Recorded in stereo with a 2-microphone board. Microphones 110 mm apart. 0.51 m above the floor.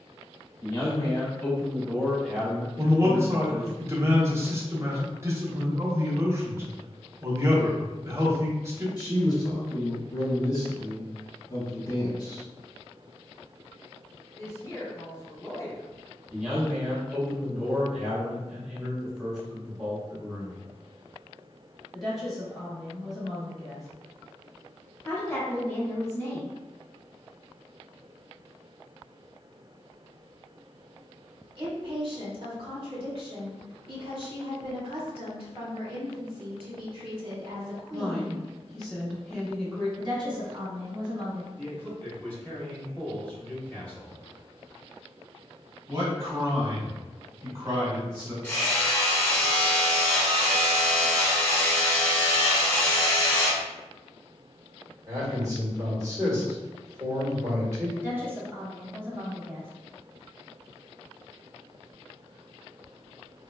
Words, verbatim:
The young man opened the door of Adam. On the one side, it demands a systematic discipline of the emotions. On the other, the healthy skip. She was talking reminiscently of the dance. This here calls for lawyer. The young man opened the door of Adam and entered the first of the vaulted room. The Duchess of Omnium was among the guests. How did that little man know his name? Impatient of contradiction, because she had been accustomed from her infancy to be treated as a queen. Mine, he said, handing a great... The Duchess of Omnium was among them. The ecliptic was carrying poles from Newcastle. What crime? He cried and said. Atkinson found cyst formed by a tick. The Duchess of Omnium was among the guests.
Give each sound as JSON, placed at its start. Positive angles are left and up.
{"t": 0.6, "sound": "a man speaking", "side_deg": 35, "distance_m": 1.3}
{"t": 2.8, "sound": "a man speaking", "side_deg": -25, "distance_m": 0.9}
{"t": 9.0, "sound": "a man speaking", "side_deg": 35, "distance_m": 1.2}
{"t": 14.4, "sound": "a woman speaking", "side_deg": 25, "distance_m": 1.5}
{"t": 16.3, "sound": "a man speaking", "side_deg": -5, "distance_m": 1.2}
{"t": 21.9, "sound": "a woman speaking", "side_deg": 0, "distance_m": 1.3}
{"t": 25.1, "sound": "a woman speaking", "side_deg": 25, "distance_m": 0.7}
{"t": 31.6, "sound": "a woman speaking", "side_deg": -50, "distance_m": 1.2}
{"t": 37.9, "sound": "a woman speaking", "side_deg": 5, "distance_m": 0.9}
{"t": 40.0, "sound": "a woman speaking", "side_deg": -45, "distance_m": 1.4}
{"t": 41.6, "sound": "a man speaking", "side_deg": 15, "distance_m": 0.8}
{"t": 45.9, "sound": "a man speaking", "side_deg": -35, "distance_m": 1.5}
{"t": 48.4, "sound": "hammering", "side_deg": 20, "distance_m": 1.0}
{"t": 55.1, "sound": "a man speaking", "side_deg": -30, "distance_m": 1.2}
{"t": 58.0, "sound": "a woman speaking", "side_deg": -20, "distance_m": 0.8}